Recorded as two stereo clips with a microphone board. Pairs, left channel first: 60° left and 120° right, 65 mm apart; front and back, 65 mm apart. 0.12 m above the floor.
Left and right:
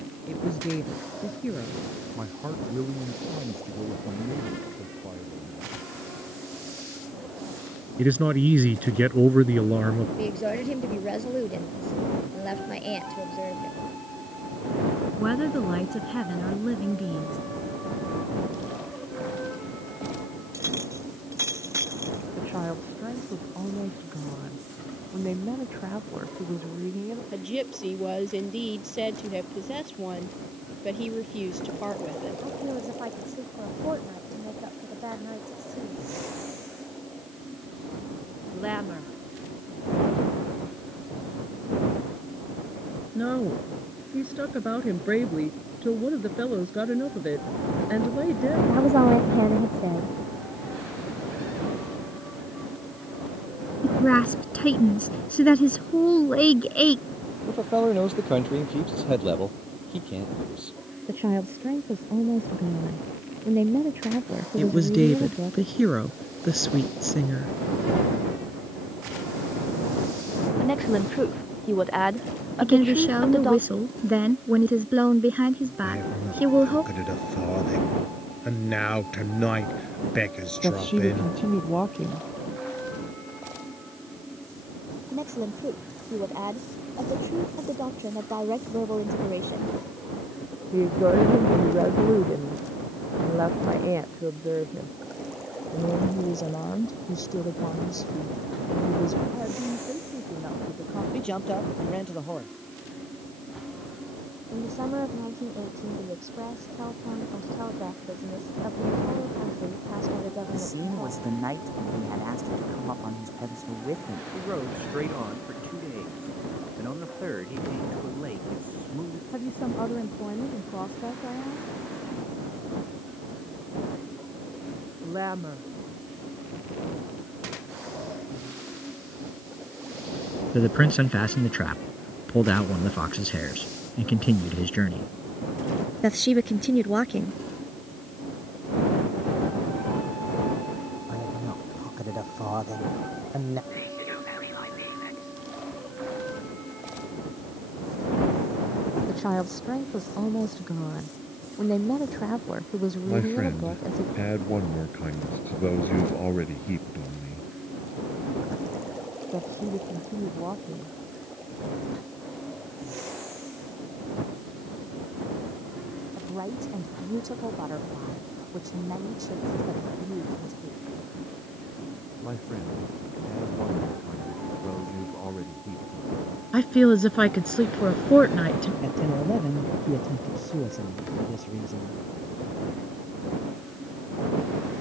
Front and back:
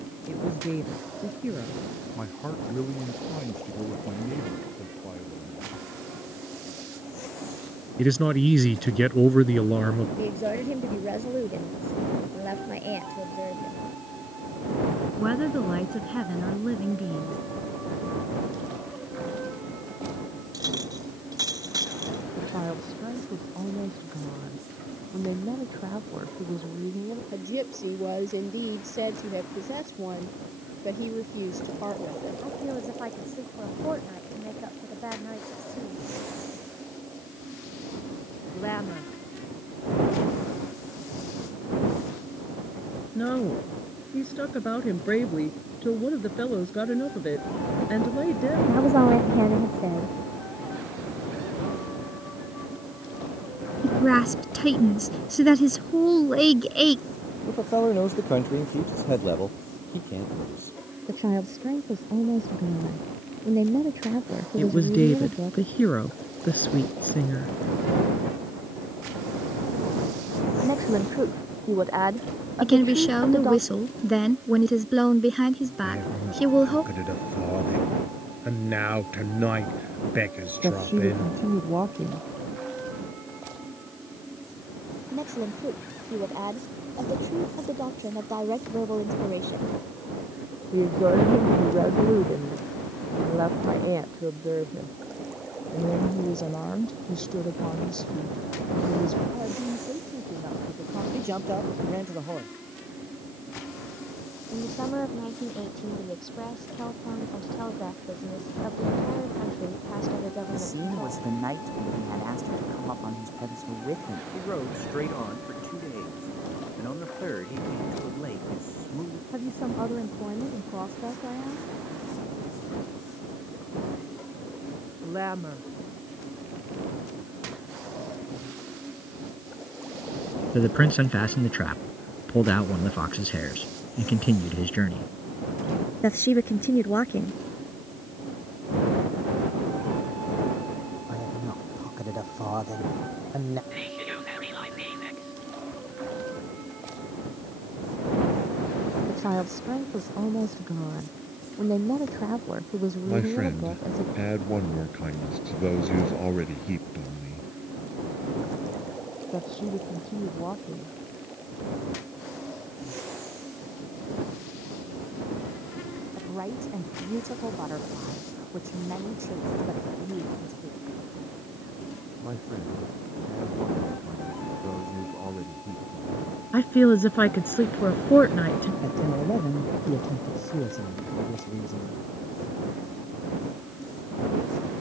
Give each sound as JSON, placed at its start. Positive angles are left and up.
{"t": 0.3, "sound": "a woman speaking", "azimuth_deg": 130}
{"t": 2.1, "sound": "a man speaking", "azimuth_deg": -80}
{"t": 8.0, "sound": "a man speaking", "azimuth_deg": -85}
{"t": 10.2, "sound": "a woman speaking", "azimuth_deg": 140}
{"t": 15.2, "sound": "a woman speaking", "azimuth_deg": 155}
{"t": 20.5, "sound": "a clink", "azimuth_deg": -165}
{"t": 22.4, "sound": "a woman speaking", "azimuth_deg": -175}
{"t": 27.3, "sound": "a woman speaking", "azimuth_deg": 160}
{"t": 32.4, "sound": "a woman speaking", "azimuth_deg": -130}
{"t": 38.5, "sound": "a woman speaking", "azimuth_deg": -50}
{"t": 43.1, "sound": "a woman speaking", "azimuth_deg": -60}
{"t": 48.7, "sound": "a woman speaking", "azimuth_deg": -145}
{"t": 53.8, "sound": "a woman speaking", "azimuth_deg": 85}
{"t": 57.5, "sound": "a man speaking", "azimuth_deg": -45}
{"t": 61.1, "sound": "a woman speaking", "azimuth_deg": -165}
{"t": 64.6, "sound": "a woman speaking", "azimuth_deg": -35}
{"t": 70.6, "sound": "a woman speaking", "azimuth_deg": 150}
{"t": 72.6, "sound": "a woman speaking", "azimuth_deg": -95}
{"t": 75.8, "sound": "a man speaking", "azimuth_deg": 135}
{"t": 80.6, "sound": "a woman speaking", "azimuth_deg": 140}
{"t": 85.1, "sound": "a woman speaking", "azimuth_deg": -155}
{"t": 90.7, "sound": "a woman speaking", "azimuth_deg": -160}
{"t": 95.7, "sound": "a woman speaking", "azimuth_deg": 80}
{"t": 99.3, "sound": "a woman speaking", "azimuth_deg": 175}
{"t": 101.1, "sound": "a man speaking", "azimuth_deg": 135}
{"t": 104.5, "sound": "a woman speaking", "azimuth_deg": -85}
{"t": 110.5, "sound": "a man speaking", "azimuth_deg": -150}
{"t": 114.3, "sound": "a man speaking", "azimuth_deg": -55}
{"t": 119.3, "sound": "a woman speaking", "azimuth_deg": 120}
{"t": 125.0, "sound": "a woman speaking", "azimuth_deg": -145}
{"t": 130.5, "sound": "a man speaking", "azimuth_deg": 20}
{"t": 136.0, "sound": "a woman speaking", "azimuth_deg": -30}
{"t": 141.1, "sound": "a man speaking", "azimuth_deg": -150}
{"t": 143.7, "sound": "whispering", "azimuth_deg": 95}
{"t": 149.1, "sound": "a woman speaking", "azimuth_deg": 145}
{"t": 153.1, "sound": "a man speaking", "azimuth_deg": 110}
{"t": 159.3, "sound": "a woman speaking", "azimuth_deg": -75}
{"t": 166.2, "sound": "a woman speaking", "azimuth_deg": -135}
{"t": 172.2, "sound": "a man speaking", "azimuth_deg": 135}
{"t": 176.5, "sound": "a woman speaking", "azimuth_deg": -5}
{"t": 178.8, "sound": "a man speaking", "azimuth_deg": -30}